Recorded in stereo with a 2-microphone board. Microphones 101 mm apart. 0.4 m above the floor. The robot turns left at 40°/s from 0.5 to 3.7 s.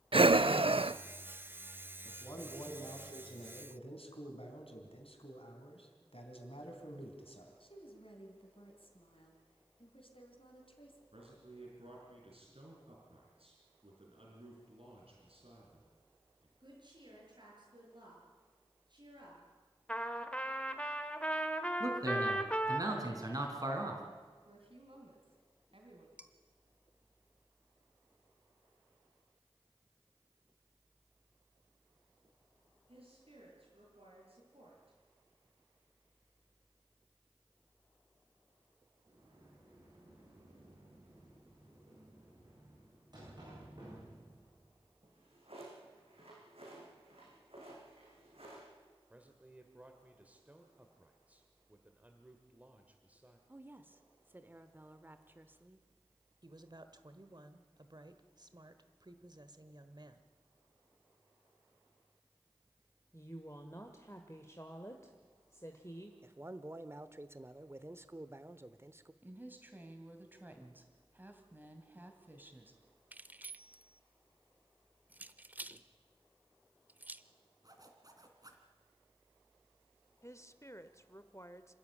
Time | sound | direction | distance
0.1 | breathing | 65° right (ahead or behind) | 0.5 m
2.0 | a man speaking | 160° left | 3.5 m
7.6 | a woman speaking | 65° left (ahead or behind) | 3.5 m
11.1 | a man speaking | 75° right (ahead or behind) | 5 m
16.6 | a woman speaking | 50° right (ahead or behind) | 7.5 m
19.9 | a trumpet | 10° left (ahead or behind) | 1.3 m
21.8 | a man speaking | 40° right (ahead or behind) | 4 m
24.4 | a woman speaking | 70° right (ahead or behind) | 3.5 m
26.2 | dishes clattering | 10° right (ahead or behind) | 1.0 m
32.9 | a woman speaking | 75° right (ahead or behind) | 8 m
39.1 | a sliding door | 45° right (ahead or behind) | 8.5 m
45.0 | a drawer | 80° right | 6.5 m
49.1 | a man speaking | 15° right (ahead or behind) | 1.8 m
53.5 | a woman speaking | 20° right (ahead or behind) | 0.9 m
56.4 | a woman speaking | 45° right (ahead or behind) | 1.3 m
63.1 | a woman speaking | 30° left (ahead or behind) | 1.4 m
66.2 | a man speaking | 25° right (ahead or behind) | 0.9 m
69.2 | a woman speaking | 20° right (ahead or behind) | 2.5 m
73.1 | keys jangling | 15° right (ahead or behind) | 0.6 m
77.6 | a zipper | 40° right (ahead or behind) | 2 m
80.2 | a woman speaking | 30° left (ahead or behind) | 1.0 m